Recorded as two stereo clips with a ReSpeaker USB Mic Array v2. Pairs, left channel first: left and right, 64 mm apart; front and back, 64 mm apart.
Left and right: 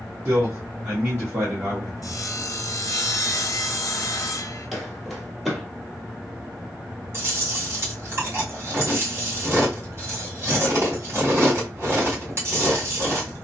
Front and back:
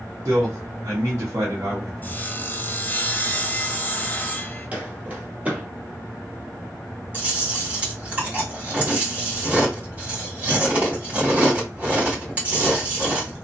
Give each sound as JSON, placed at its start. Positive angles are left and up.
{"t": 0.2, "sound": "a man speaking", "azimuth_deg": -145, "distance_m": 1.2}
{"t": 2.0, "sound": "sawing", "azimuth_deg": 60, "distance_m": 0.6}
{"t": 4.7, "sound": "footsteps", "azimuth_deg": 180, "distance_m": 1.5}
{"t": 7.1, "sound": "chewing", "azimuth_deg": -120, "distance_m": 1.7}